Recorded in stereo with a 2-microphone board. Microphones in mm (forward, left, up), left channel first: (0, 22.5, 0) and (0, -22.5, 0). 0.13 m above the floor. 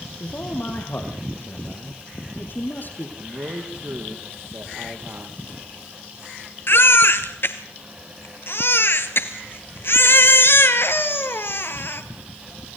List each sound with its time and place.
0.2 s a man speaking: 45° left (ahead or behind), 5.5 m
3.2 s a man speaking: 65° right (ahead or behind), 5 m
6.7 s a baby crying: 60° left (ahead or behind), 1.7 m